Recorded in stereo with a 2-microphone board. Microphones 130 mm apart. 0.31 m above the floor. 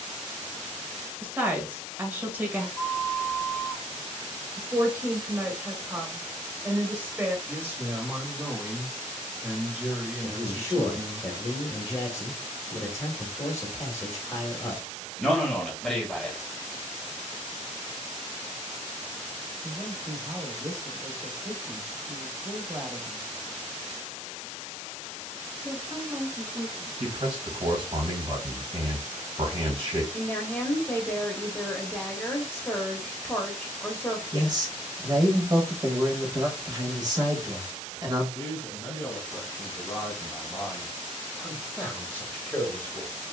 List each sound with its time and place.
1.2 s a woman speaking: 15° right (ahead or behind), 1.0 m
2.8 s a flute: 15° left (ahead or behind), 2 m
4.6 s a woman speaking: 15° right (ahead or behind), 1.0 m
7.5 s a man speaking: 15° right (ahead or behind), 1.4 m
10.2 s a man speaking: 25° left (ahead or behind), 0.9 m
15.2 s a man speaking: 5° left (ahead or behind), 0.9 m
19.6 s a man speaking: 20° right (ahead or behind), 0.9 m
25.6 s a woman speaking: 25° right (ahead or behind), 1.7 m
27.0 s a man speaking: 40° right (ahead or behind), 1.8 m
30.1 s a woman speaking: 15° left (ahead or behind), 0.9 m
34.3 s a man speaking: 30° right (ahead or behind), 1.0 m
38.4 s a man speaking: 20° left (ahead or behind), 2 m
41.4 s a man speaking: 15° left (ahead or behind), 1.0 m